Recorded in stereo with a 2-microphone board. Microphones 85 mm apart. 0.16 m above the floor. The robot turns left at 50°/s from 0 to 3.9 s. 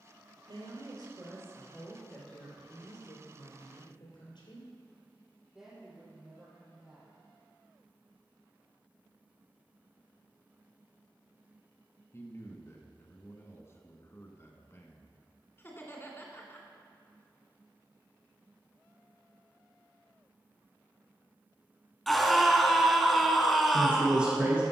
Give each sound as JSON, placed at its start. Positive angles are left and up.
{"t": 0.5, "sound": "a woman speaking", "azimuth_deg": -105, "distance_m": 3.5}
{"t": 5.5, "sound": "a woman speaking", "side_deg": -10, "distance_m": 3.5}
{"t": 12.1, "sound": "a man speaking", "side_deg": 30, "distance_m": 1.3}
{"t": 15.6, "sound": "laughter", "side_deg": 30, "distance_m": 1.8}
{"t": 22.1, "sound": "a scream", "side_deg": 0, "distance_m": 1.3}
{"t": 23.7, "sound": "a man speaking", "side_deg": -25, "distance_m": 3.0}